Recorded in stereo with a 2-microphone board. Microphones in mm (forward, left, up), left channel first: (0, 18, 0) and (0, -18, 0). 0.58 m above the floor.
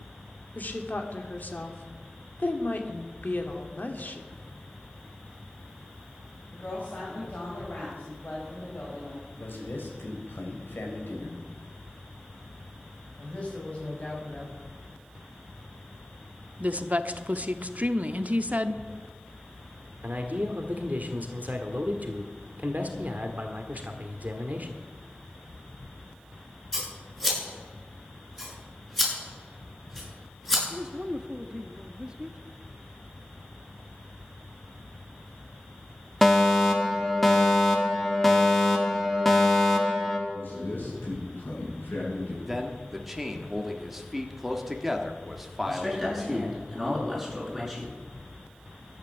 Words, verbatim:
But she thought to herself, they mightn't be at all nice sheep. The girl silently donned their wraps and fled from the building. Was this a plain family dinner? Of this there was no doubt about it. This vexed Pussy extremely, and he said, an idea of the conditions inside a loaded tube can best be had by microscopic examination. It was wonderful to you, Pussy. Then the chain holding his feet close together was filed. He stretched out his hand, and all at once stroked my cheek.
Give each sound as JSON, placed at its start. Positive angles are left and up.
{"t": 0.6, "sound": "a woman speaking", "side_deg": 50, "distance_m": 1.7}
{"t": 6.5, "sound": "a woman speaking", "side_deg": 50, "distance_m": 4.0}
{"t": 9.4, "sound": "a man speaking", "side_deg": 70, "distance_m": 3.5}
{"t": 13.2, "sound": "a man speaking", "side_deg": 35, "distance_m": 4.5}
{"t": 16.6, "sound": "a woman speaking", "side_deg": -45, "distance_m": 0.8}
{"t": 20.0, "sound": "a man speaking", "side_deg": -45, "distance_m": 1.6}
{"t": 26.7, "sound": "scissors", "side_deg": 5, "distance_m": 7.0}
{"t": 30.7, "sound": "a man speaking", "side_deg": -20, "distance_m": 0.9}
{"t": 36.2, "sound": "a fire alarm", "side_deg": 5, "distance_m": 2.0}
{"t": 40.3, "sound": "a man speaking", "side_deg": 65, "distance_m": 8.0}
{"t": 42.5, "sound": "a man speaking", "side_deg": -5, "distance_m": 1.4}
{"t": 45.6, "sound": "a man speaking", "side_deg": 5, "distance_m": 7.0}